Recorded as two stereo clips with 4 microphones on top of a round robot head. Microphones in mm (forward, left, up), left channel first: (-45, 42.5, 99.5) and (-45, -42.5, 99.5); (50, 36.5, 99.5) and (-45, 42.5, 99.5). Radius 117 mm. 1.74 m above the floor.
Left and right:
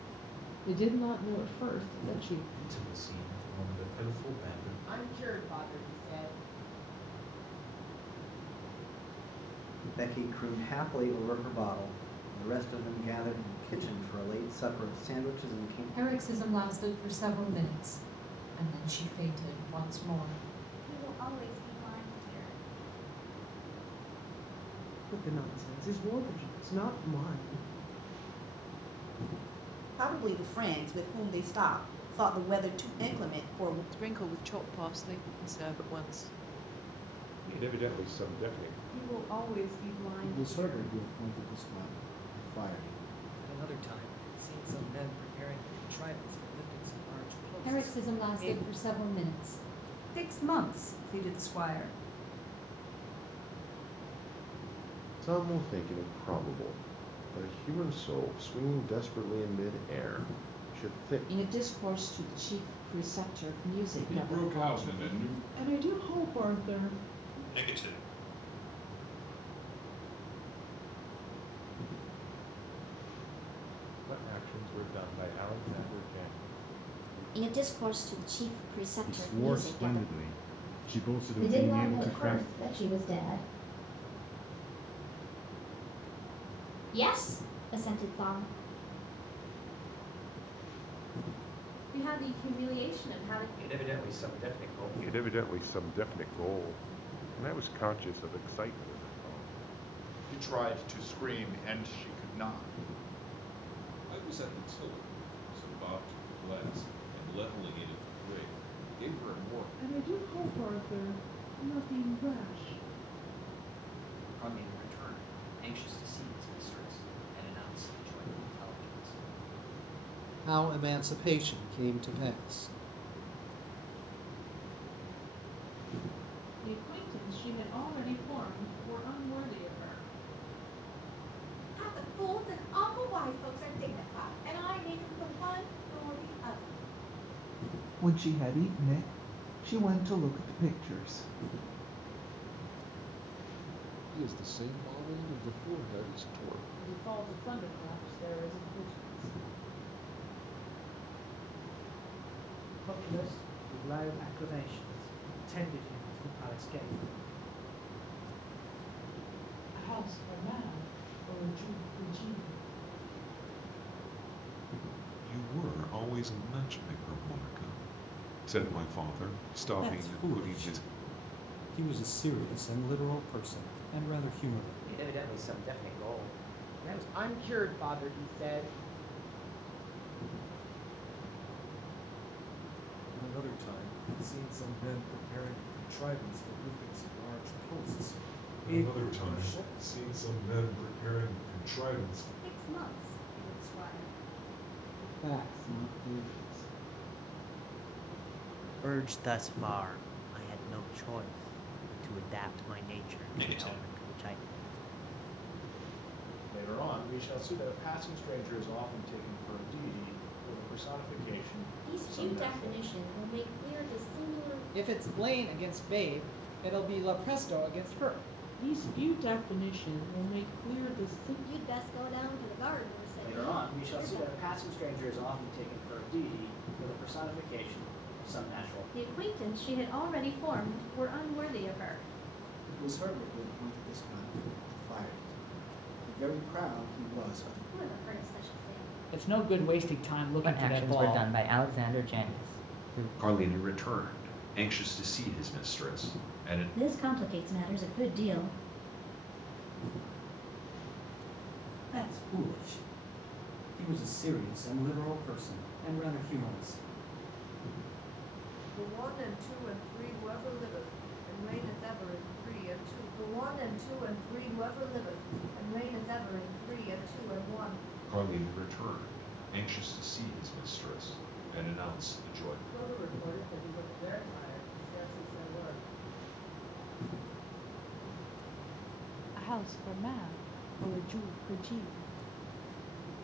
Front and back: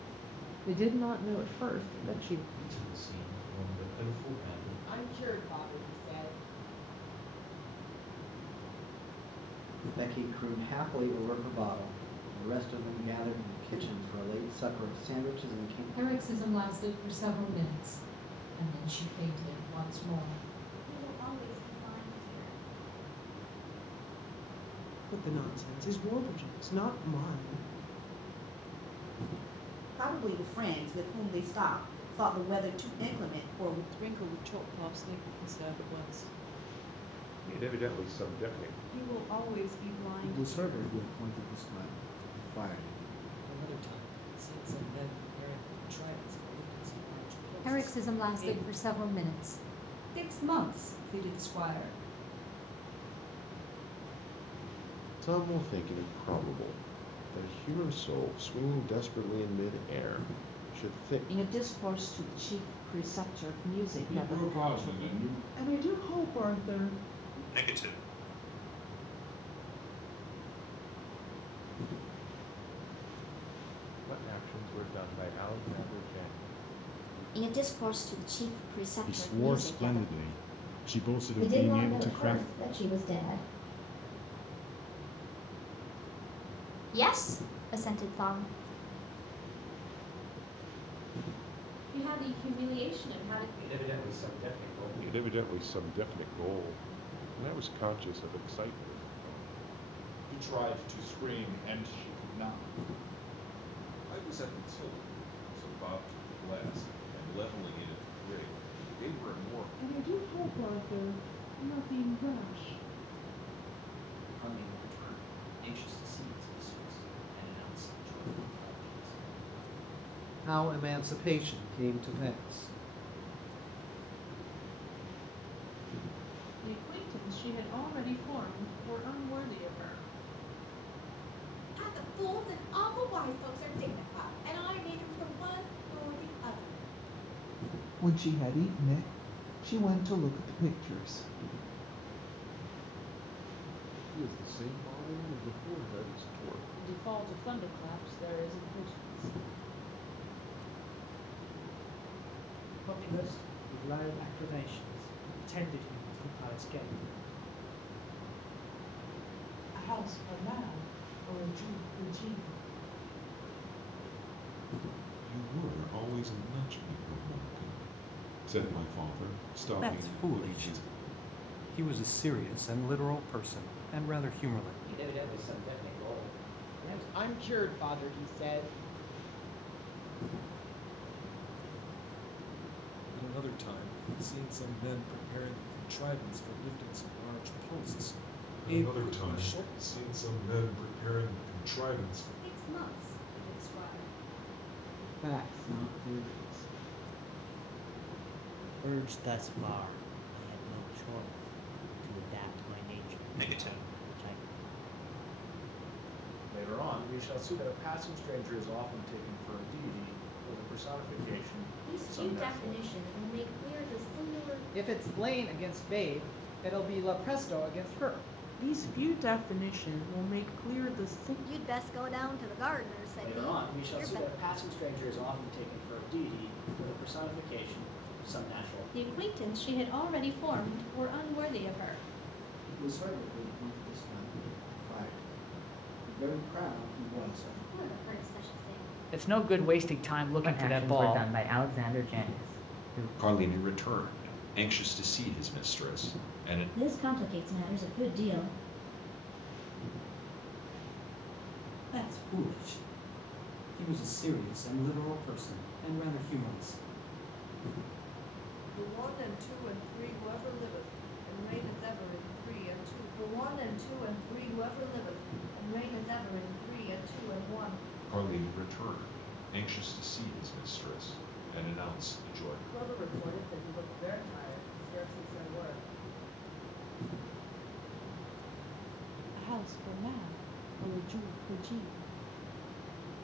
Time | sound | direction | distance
0.7 | a woman speaking | 110° left | 0.9 m
2.5 | a man speaking | 145° right | 3.5 m
4.9 | a woman speaking | 20° right | 2 m
10.0 | a man speaking | 145° left | 1.7 m
15.9 | a woman speaking | 140° right | 3 m
20.9 | a woman speaking | 160° right | 3.5 m
25.1 | a woman speaking | 20° left | 0.9 m
30.0 | a woman speaking | 130° right | 1.8 m
33.9 | a woman speaking | straight behind | 0.8 m
37.5 | a man speaking | 90° right | 1.0 m
38.9 | a woman speaking | 5° left | 1.1 m
40.2 | a man speaking | 55° left | 0.7 m
43.4 | a man speaking | 160° right | 1.5 m
47.6 | a woman speaking | 55° left | 0.9 m
50.1 | a woman speaking | 155° left | 1.7 m
55.2 | a man speaking | straight ahead | 0.7 m
61.3 | a woman speaking | 80° right | 0.6 m
64.1 | a man speaking | 175° left | 2.5 m
65.6 | a woman speaking | 65° right | 1.4 m
67.5 | a man speaking | 55° left | 1.5 m
74.1 | a man speaking | 50° right | 0.6 m
77.3 | a woman speaking | 50° right | 0.9 m
79.1 | a man speaking | 15° left | 0.6 m
81.4 | a woman speaking | 20° left | 2.5 m
86.9 | a woman speaking | 50° left | 1.3 m
91.9 | a woman speaking | 145° left | 3.5 m
93.6 | a man speaking | 175° right | 3 m
95.0 | a man speaking | 155° left | 0.6 m
100.3 | a man speaking | 170° left | 2 m
104.1 | a man speaking | 70° right | 1.3 m
109.8 | a woman speaking | straight ahead | 0.8 m
114.4 | a man speaking | 165° right | 3.5 m
120.5 | a man speaking | 105° right | 1.0 m
126.6 | a woman speaking | 50° left | 3 m
131.8 | a woman speaking | 20° left | 3.5 m
138.0 | a woman speaking | 30° right | 0.6 m
144.1 | a man speaking | 105° right | 0.8 m
146.8 | a woman speaking | 30° left | 0.8 m
152.9 | a man speaking | straight ahead | 1.2 m
159.8 | a woman speaking | 55° left | 3 m
165.2 | a man speaking | straight behind | 1.1 m
169.8 | a man speaking | 70° left | 0.8 m
174.8 | a man speaking | 145° right | 1.8 m
177.1 | a woman speaking | 15° right | 1.0 m
183.2 | a man speaking | 20° left | 0.9 m
188.6 | a man speaking | 30° left | 4.5 m
192.4 | a woman speaking | 15° left | 4 m
195.2 | a woman speaking | 95° left | 0.5 m
198.8 | a man speaking | 175° right | 0.8 m
203.4 | a man speaking | 125° left | 1.2 m
206.5 | a man speaking | 120° left | 2 m
211.8 | a woman speaking | 95° right | 2 m
214.7 | a woman speaking | 90° right | 0.8 m
218.6 | a woman speaking | 60° left | 0.9 m
221.4 | a woman speaking | 90° left | 0.8 m
223.2 | a man speaking | 30° left | 4 m
228.9 | a woman speaking | 15° left | 1.5 m
232.7 | a man speaking | 135° right | 2.5 m
237.7 | a woman speaking | 25° right | 4 m
239.1 | a man speaking | 80° left | 1.1 m
240.4 | a man speaking | 115° right | 1.2 m
243.2 | a man speaking | 5° left | 1.3 m
246.8 | a woman speaking | 160° right | 2.5 m
251.9 | a man speaking | 20° right | 3.5 m
258.8 | a woman speaking | 5° right | 1.7 m
263.2 | a woman speaking | 30° right | 3.5 m
268.1 | a man speaking | 50° right | 2 m
272.7 | a woman speaking | 45° left | 1.9 m
279.4 | a woman speaking | 165° left | 0.6 m